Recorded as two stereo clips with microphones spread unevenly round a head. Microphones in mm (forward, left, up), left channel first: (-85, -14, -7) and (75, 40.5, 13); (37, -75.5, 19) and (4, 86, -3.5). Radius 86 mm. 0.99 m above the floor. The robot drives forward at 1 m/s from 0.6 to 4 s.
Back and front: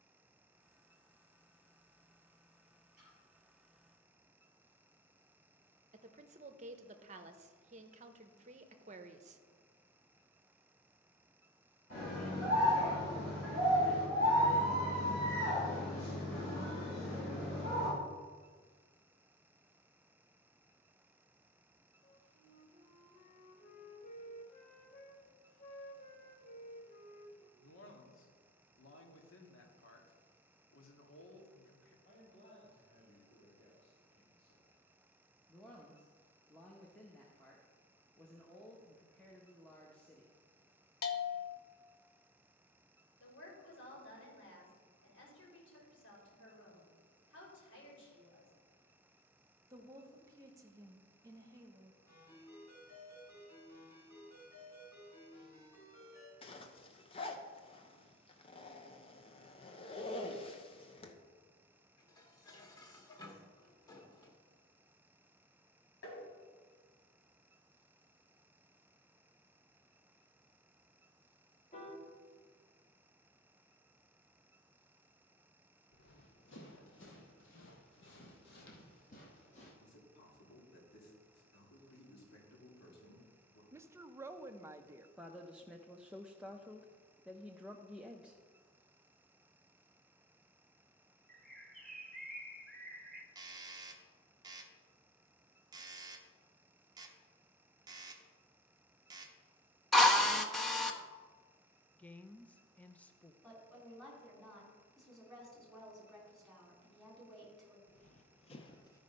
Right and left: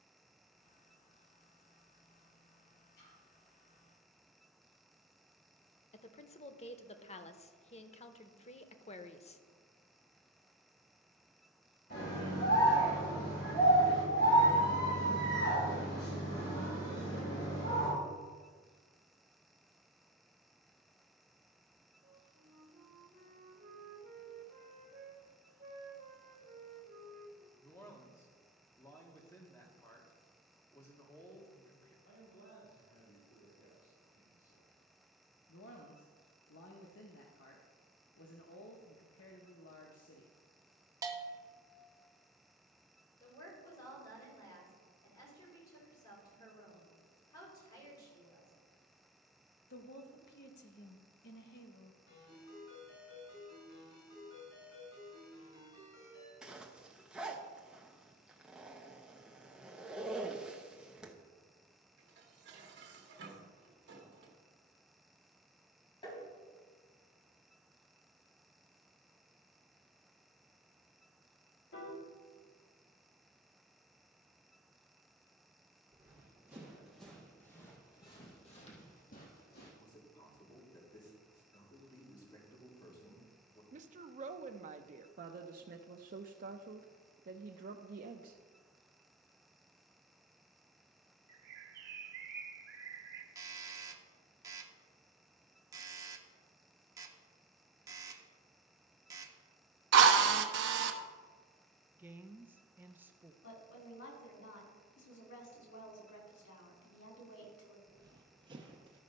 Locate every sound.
3.0 s a splash: 65° right, 5 m
5.9 s a woman speaking: 30° right, 0.8 m
11.9 s a scream: 115° right, 4.5 m
22.0 s a flute: 150° left, 1.3 m
27.6 s a man speaking: 155° right, 1.8 m
32.0 s a man speaking: 105° right, 2.5 m
35.5 s a man speaking: 80° right, 1.0 m
41.0 s a bell: 170° left, 0.9 m
43.2 s a woman speaking: 145° right, 4 m
49.7 s a woman speaking: 55° right, 1.2 m
52.1 s a ringtone: 85° right, 4.5 m
56.4 s a zipper: 175° left, 0.9 m
62.0 s dishes clattering: 130° left, 1.4 m
66.0 s tapping: 140° right, 3.5 m
71.7 s a piano: 105° right, 2.5 m
75.9 s running footsteps: 175° left, 3 m; by 79.7 s 105° right, 3 m
79.8 s a man speaking: 150° right, 3 m
83.7 s a woman speaking: 95° left, 0.6 m
85.2 s a woman speaking: 110° left, 0.6 m
91.3 s a bird: 110° left, 1.3 m
93.3 s a doorbell: 75° left, 0.9 m
99.9 s a drill: 110° left, 1.0 m
102.0 s a woman speaking: 145° left, 0.5 m
103.4 s a woman speaking: 70° right, 3 m
107.9 s running footsteps: 170° left, 1.4 m; by 109.0 s 135° left, 1.0 m